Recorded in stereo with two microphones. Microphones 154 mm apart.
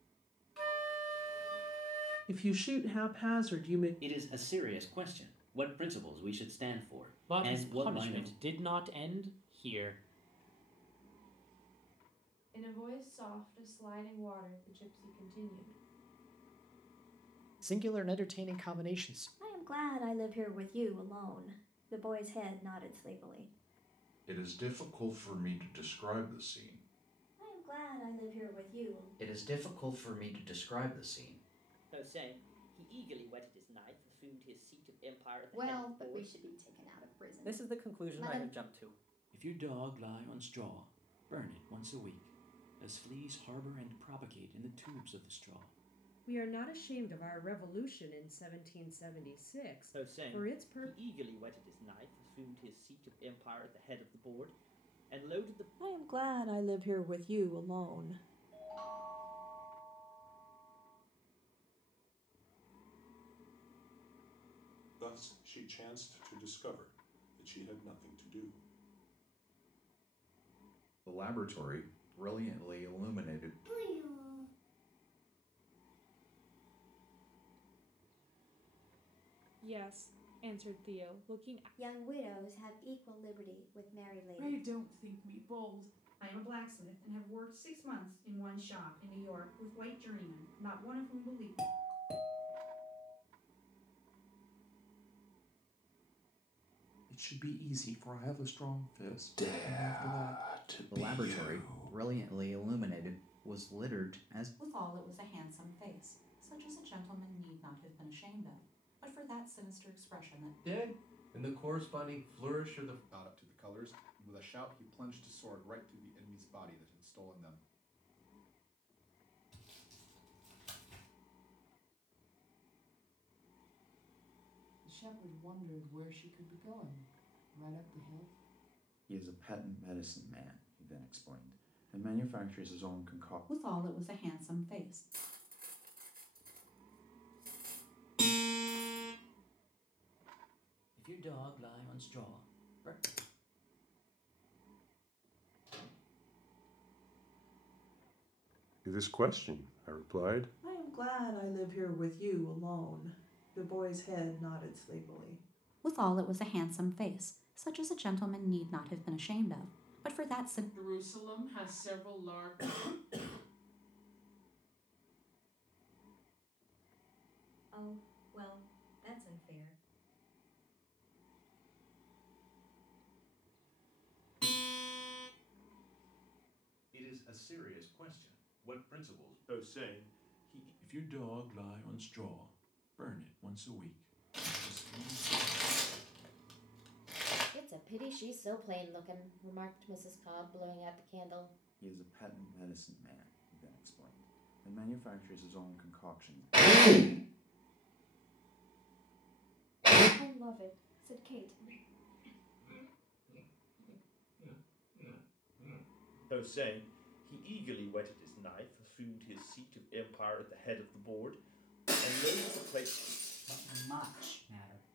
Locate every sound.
0.6 s a flute: centre (ahead or behind), 2 m
2.3 s a woman speaking: 5° right (ahead or behind), 0.7 m
4.0 s a man speaking: 45° right (ahead or behind), 1.1 m
7.3 s a man speaking: 40° right (ahead or behind), 0.7 m
12.5 s a woman speaking: 5° left (ahead or behind), 3.5 m
17.6 s a man speaking: 5° right (ahead or behind), 0.7 m
19.4 s a woman speaking: 10° right (ahead or behind), 1.2 m
24.3 s a man speaking: 15° right (ahead or behind), 2.5 m
27.4 s a woman speaking: 15° left (ahead or behind), 2.5 m
29.2 s a man speaking: 5° left (ahead or behind), 3 m
31.9 s a man speaking: 45° right (ahead or behind), 1.0 m
35.5 s a woman speaking: 25° right (ahead or behind), 1.3 m
37.5 s a man speaking: 15° right (ahead or behind), 0.9 m
39.3 s a man speaking: 50° right (ahead or behind), 0.9 m
46.3 s a woman speaking: 75° left (ahead or behind), 0.6 m
49.9 s a man speaking: 45° right (ahead or behind), 0.6 m
55.8 s a woman speaking: 35° right (ahead or behind), 0.5 m
58.5 s a chime: centre (ahead or behind), 3 m
65.0 s a man speaking: 40° left (ahead or behind), 1.5 m
71.1 s a man speaking: 15° left (ahead or behind), 1.3 m
73.7 s a child speaking: 5° left (ahead or behind), 5 m
79.6 s a woman speaking: 40° right (ahead or behind), 0.7 m
81.8 s a woman speaking: 15° left (ahead or behind), 1.8 m
84.4 s a woman speaking: 25° right (ahead or behind), 1.1 m
86.2 s a woman speaking: 15° right (ahead or behind), 3.5 m
91.6 s a doorbell: 5° right (ahead or behind), 1.8 m
97.1 s a woman speaking: 20° left (ahead or behind), 1.1 m
99.4 s whispering: 30° left (ahead or behind), 1.1 m
100.9 s a man speaking: 20° right (ahead or behind), 0.8 m
104.6 s a woman speaking: 20° right (ahead or behind), 3 m
110.6 s a man speaking: 5° right (ahead or behind), 3.5 m
113.1 s a man speaking: 10° right (ahead or behind), 1.8 m
119.5 s sawing: centre (ahead or behind), 3.5 m
124.8 s a woman speaking: 35° right (ahead or behind), 1.7 m
129.1 s a man speaking: 10° right (ahead or behind), 1.1 m
133.5 s a woman speaking: centre (ahead or behind), 2.5 m
135.1 s cutlery clinking: 70° right (ahead or behind), 1.0 m
138.2 s a guitar: 5° right (ahead or behind), 4.5 m
141.0 s a man speaking: 30° left (ahead or behind), 1.7 m
143.0 s a finger snap: 80° left, 0.6 m
145.7 s a microwave: 15° right (ahead or behind), 3.5 m
148.8 s a man speaking: 25° right (ahead or behind), 0.6 m
150.6 s a woman speaking: 25° left (ahead or behind), 2.5 m
155.8 s a woman speaking: 5° left (ahead or behind), 0.8 m
160.8 s a woman speaking: 5° left (ahead or behind), 4.5 m
162.6 s a cough: 15° right (ahead or behind), 5 m
167.7 s a woman speaking: 15° right (ahead or behind), 3.5 m
174.4 s a guitar: 5° left (ahead or behind), 3 m
176.9 s a man speaking: 20° left (ahead or behind), 2 m
179.5 s a man speaking: 5° left (ahead or behind), 1.8 m
180.8 s a man speaking: centre (ahead or behind), 1.7 m
184.3 s crumpling: centre (ahead or behind), 1.7 m
187.5 s a woman speaking: 55° right (ahead or behind), 1.3 m
191.8 s a man speaking: 15° left (ahead or behind), 1.1 m
196.5 s a drill: 30° right (ahead or behind), 1.8 m
200.2 s a woman speaking: 35° right (ahead or behind), 1.9 m
201.6 s a squeak: 15° right (ahead or behind), 3 m
206.3 s a man speaking: 60° left (ahead or behind), 1.2 m
211.9 s breaking glass: 15° left (ahead or behind), 3 m
213.5 s a man speaking: 30° right (ahead or behind), 2.5 m